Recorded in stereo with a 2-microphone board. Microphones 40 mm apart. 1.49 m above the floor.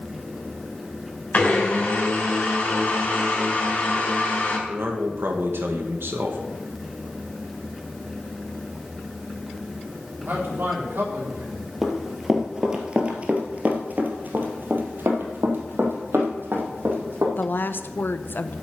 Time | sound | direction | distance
1.3 | a blender | 40° left (ahead or behind) | 4 m
4.7 | a man speaking | 65° right (ahead or behind) | 2 m
10.2 | a man speaking | 60° right (ahead or behind) | 3.5 m
11.8 | running footsteps | 5° right (ahead or behind) | 2 m
17.4 | a woman speaking | 55° left (ahead or behind) | 0.8 m